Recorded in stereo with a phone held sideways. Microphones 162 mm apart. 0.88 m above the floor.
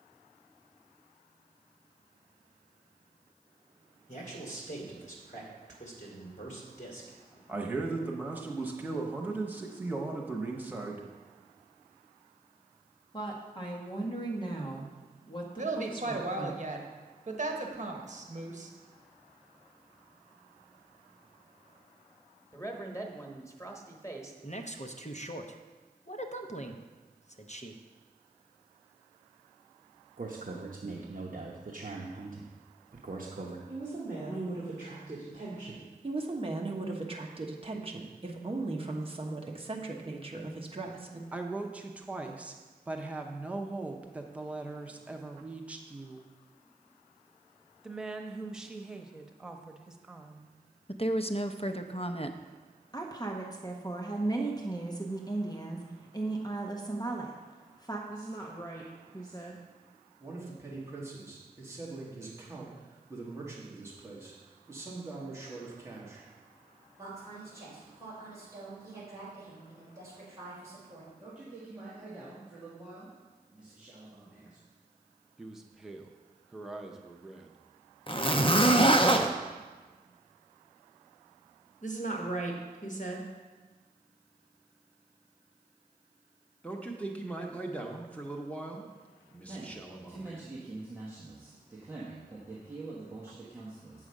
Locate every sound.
4.1 s a man speaking: 50° left (ahead or behind), 2 m
7.5 s a man speaking: 10° right (ahead or behind), 1.0 m
13.1 s a woman speaking: 30° left (ahead or behind), 1.5 m
15.6 s a woman speaking: 50° right (ahead or behind), 1.1 m
22.5 s a man speaking: 20° left (ahead or behind), 1.0 m
24.4 s a man speaking: 45° left (ahead or behind), 0.7 m
30.2 s a man speaking: 55° right (ahead or behind), 0.9 m
33.7 s a woman speaking: 45° right (ahead or behind), 2.5 m
36.0 s a woman speaking: 35° right (ahead or behind), 1.0 m
41.3 s a woman speaking: 5° right (ahead or behind), 0.7 m
47.8 s a woman speaking: 5° right (ahead or behind), 0.8 m
50.9 s a woman speaking: 40° left (ahead or behind), 0.5 m
52.9 s a woman speaking: 25° left (ahead or behind), 0.8 m
58.1 s a woman speaking: 20° left (ahead or behind), 0.8 m
60.2 s a man speaking: 15° right (ahead or behind), 1.8 m
67.0 s a woman speaking: 20° right (ahead or behind), 4.5 m
71.2 s a man speaking: 5° right (ahead or behind), 1.9 m
75.4 s a man speaking: centre (ahead or behind), 0.6 m
78.1 s a zipper: 35° left (ahead or behind), 0.6 m
81.8 s a woman speaking: 50° left (ahead or behind), 1.4 m
86.6 s a man speaking: 10° left (ahead or behind), 0.8 m
89.4 s a man speaking: 15° right (ahead or behind), 1.4 m